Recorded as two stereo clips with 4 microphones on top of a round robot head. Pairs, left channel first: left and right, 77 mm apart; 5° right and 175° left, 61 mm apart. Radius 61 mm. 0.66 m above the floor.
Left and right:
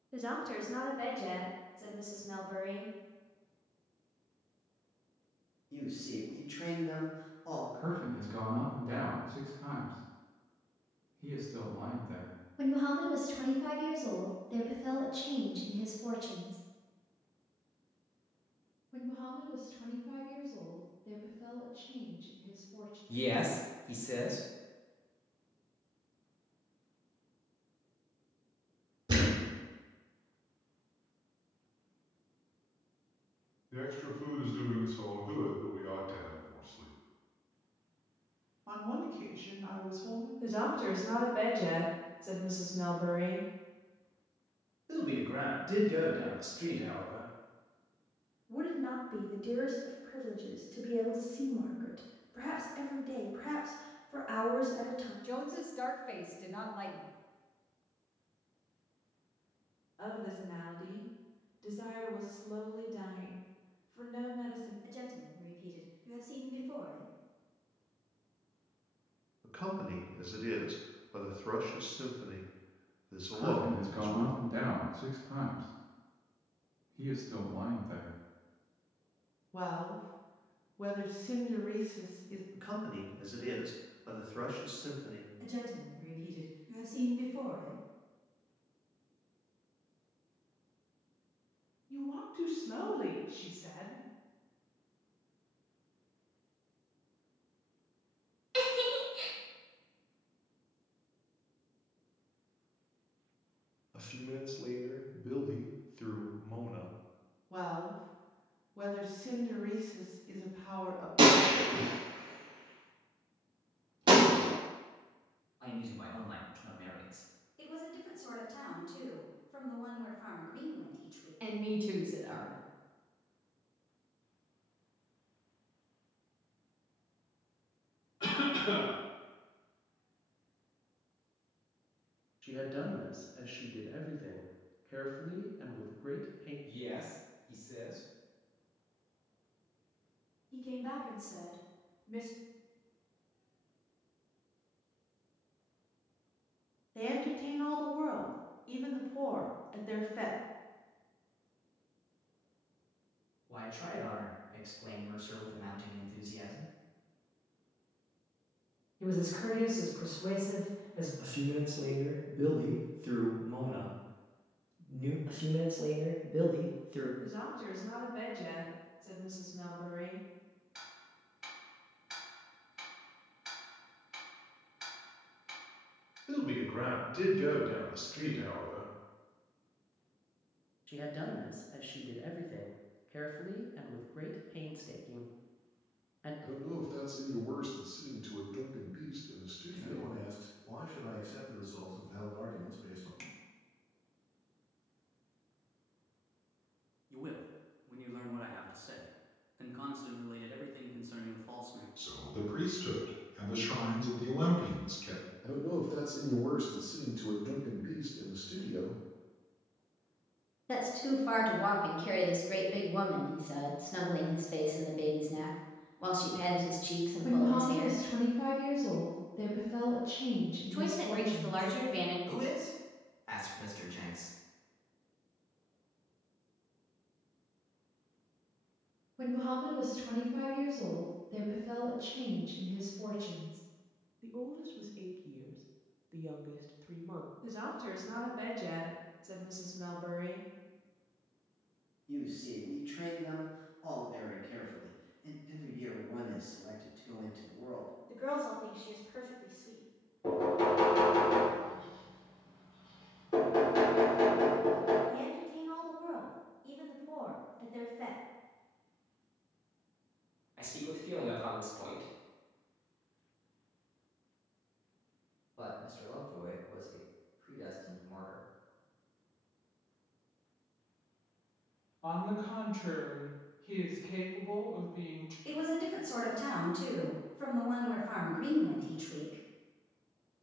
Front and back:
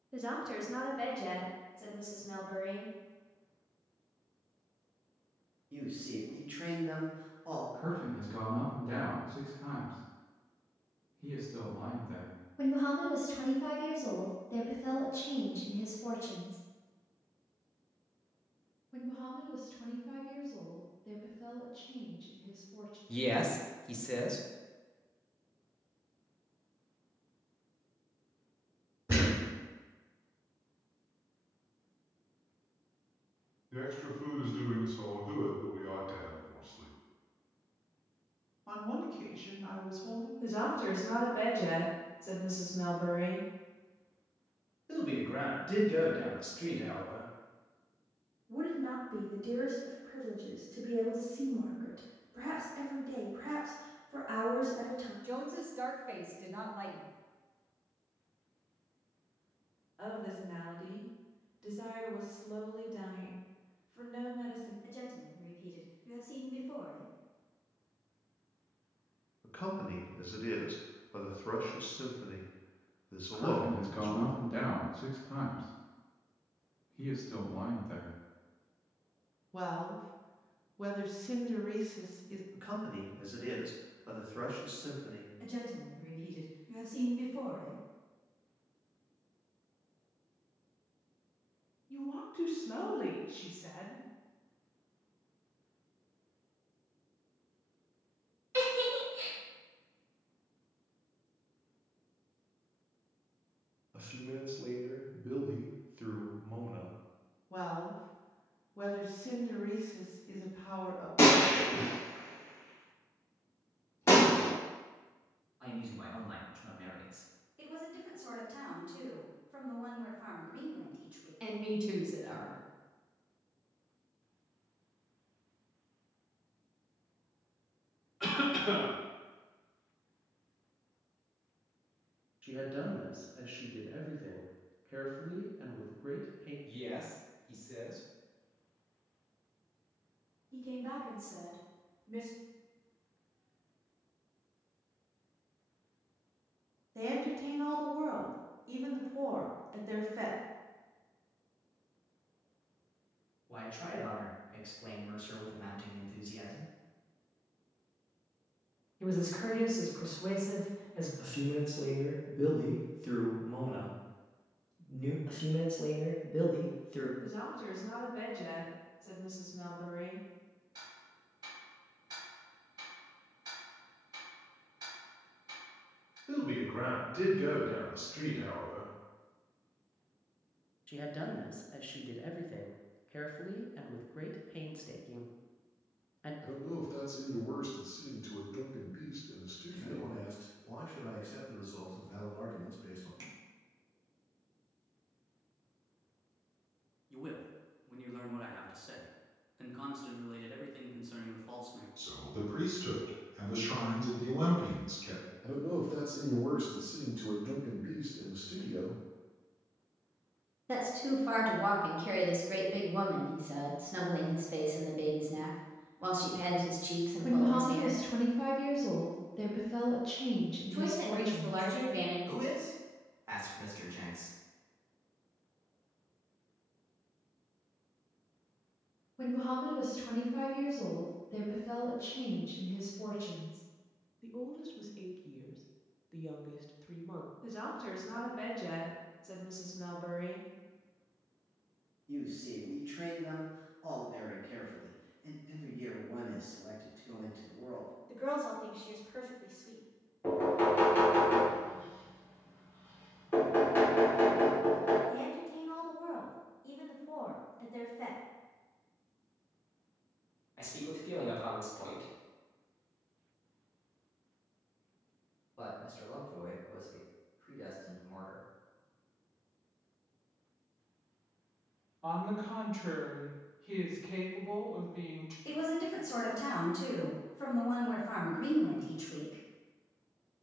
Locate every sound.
0.1 s a woman speaking: 140° right, 0.6 m; by 2.9 s 60° left, 1.9 m
5.7 s a man speaking: 115° left, 0.8 m
7.7 s a man speaking: 135° right, 0.8 m
12.6 s a woman speaking: 5° right, 1.0 m
18.9 s a woman speaking: 70° left, 0.9 m
23.1 s a man speaking: 65° left, 0.6 m
29.1 s a thud: 115° right, 0.9 m
33.7 s a man speaking: 105° left, 1.2 m
38.7 s a woman speaking: 105° right, 1.0 m
40.4 s a woman speaking: 20° left, 1.5 m
44.9 s a man speaking: 75° right, 1.1 m
48.5 s a woman speaking: 160° left, 1.1 m
55.2 s a woman speaking: 150° left, 0.6 m
60.0 s a woman speaking: 100° left, 1.7 m
64.8 s a woman speaking: 50° right, 0.8 m
69.4 s a man speaking: 30° right, 0.6 m
73.3 s a man speaking: 85° right, 0.8 m
79.5 s a woman speaking: 85° left, 0.6 m
82.5 s a man speaking: 150° right, 0.9 m
85.4 s a woman speaking: 70° right, 1.3 m
91.9 s a woman speaking: 40° left, 0.6 m
98.5 s a giggle: 175° right, 1.1 m
103.9 s a man speaking: 155° left, 0.7 m
107.5 s a woman speaking: straight ahead, 1.0 m
111.2 s a gunshot: 65° right, 0.6 m
115.6 s a man speaking: 95° left, 1.8 m
117.6 s a woman speaking: 115° left, 1.7 m
121.4 s a woman speaking: 125° right, 0.7 m
128.2 s a cough: 80° left, 1.6 m
132.4 s a woman speaking: 155° left, 0.7 m
136.7 s a man speaking: 80° left, 1.5 m
140.5 s a woman speaking: 135° left, 1.8 m
146.9 s a woman speaking: 155° left, 0.8 m
153.5 s a man speaking: 60° left, 1.8 m
159.0 s a woman speaking: 70° left, 1.5 m
161.2 s a man speaking: 85° right, 0.8 m
165.3 s a man speaking: 50° right, 0.5 m
167.2 s a woman speaking: 5° right, 1.2 m
170.8 s ticking: 175° right, 0.9 m
176.3 s a man speaking: 165° left, 1.2 m
180.9 s a woman speaking: 40° left, 0.5 m
186.4 s a man speaking: 5° right, 0.9 m
189.7 s a man speaking: 40° left, 1.3 m
193.2 s tapping: 175° left, 0.7 m
197.1 s a man speaking: 105° right, 0.7 m
202.0 s a man speaking: 150° left, 1.7 m
205.4 s a man speaking: 110° left, 1.3 m
210.7 s a woman speaking: 145° left, 0.8 m
217.2 s a woman speaking: 75° left, 0.6 m
220.7 s a woman speaking: 175° left, 0.7 m
222.3 s a man speaking: 140° left, 1.4 m
229.2 s a woman speaking: 45° right, 1.0 m
234.2 s a woman speaking: 85° right, 0.5 m
237.4 s a woman speaking: 85° right, 0.8 m
242.1 s a man speaking: 150° left, 1.5 m
248.1 s a woman speaking: 70° left, 1.7 m
250.2 s knocking: 50° left, 1.1 m
255.1 s a woman speaking: 20° left, 1.2 m
260.6 s a man speaking: 30° right, 1.1 m
265.6 s a man speaking: 40° left, 1.5 m
272.0 s a woman speaking: 90° left, 1.9 m
275.4 s a woman speaking: 15° left, 1.4 m